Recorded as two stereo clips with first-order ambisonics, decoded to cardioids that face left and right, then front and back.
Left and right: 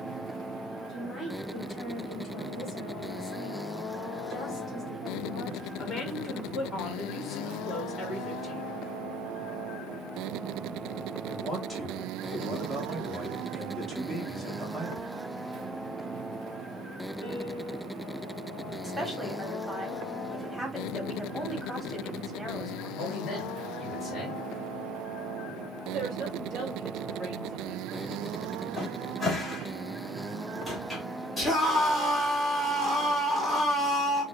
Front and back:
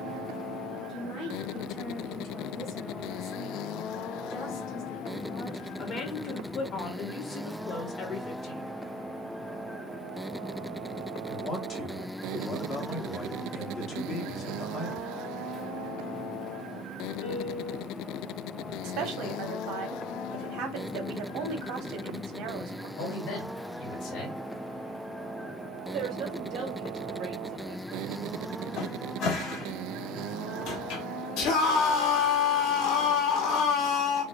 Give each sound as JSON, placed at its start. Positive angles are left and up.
{"t": 0.9, "sound": "a woman speaking", "azimuth_deg": -5, "distance_m": 2.0}
{"t": 5.8, "sound": "a woman speaking", "azimuth_deg": 25, "distance_m": 1.1}
{"t": 11.3, "sound": "a man speaking", "azimuth_deg": -25, "distance_m": 1.2}
{"t": 17.2, "sound": "a piano", "azimuth_deg": 35, "distance_m": 1.2}
{"t": 18.8, "sound": "a woman speaking", "azimuth_deg": -175, "distance_m": 1.0}
{"t": 23.0, "sound": "a man speaking", "azimuth_deg": 10, "distance_m": 2.5}
{"t": 25.9, "sound": "a woman speaking", "azimuth_deg": -140, "distance_m": 2.5}
{"t": 28.8, "sound": "a cupboard door", "azimuth_deg": 0, "distance_m": 1.2}
{"t": 31.4, "sound": "a scream", "azimuth_deg": 5, "distance_m": 2.0}